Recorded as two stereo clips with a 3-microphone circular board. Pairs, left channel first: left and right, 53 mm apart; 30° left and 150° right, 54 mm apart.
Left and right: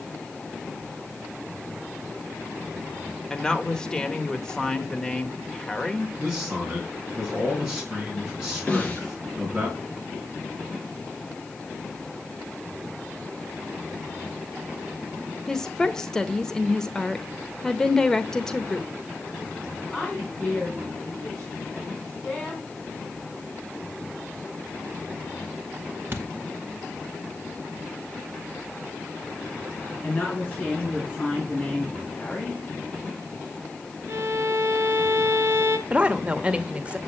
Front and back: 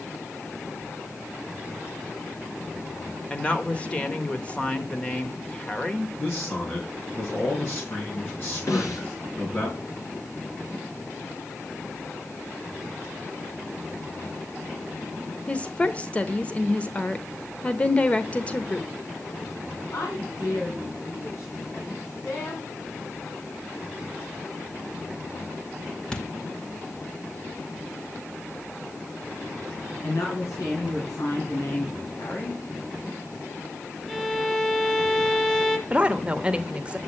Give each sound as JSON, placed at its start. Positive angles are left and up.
{"t": 3.3, "sound": "a woman speaking", "azimuth_deg": 35, "distance_m": 1.2}
{"t": 6.2, "sound": "a man speaking", "azimuth_deg": -10, "distance_m": 4.0}
{"t": 8.7, "sound": "a snare drum", "azimuth_deg": 20, "distance_m": 5.0}
{"t": 15.5, "sound": "a woman speaking", "azimuth_deg": 30, "distance_m": 0.8}
{"t": 19.9, "sound": "a woman speaking", "azimuth_deg": 10, "distance_m": 3.0}
{"t": 26.1, "sound": "a thud", "azimuth_deg": -45, "distance_m": 1.7}
{"t": 30.0, "sound": "a woman speaking", "azimuth_deg": 25, "distance_m": 4.0}
{"t": 34.1, "sound": "a violin", "azimuth_deg": -55, "distance_m": 1.4}
{"t": 35.9, "sound": "a woman speaking", "azimuth_deg": -115, "distance_m": 0.8}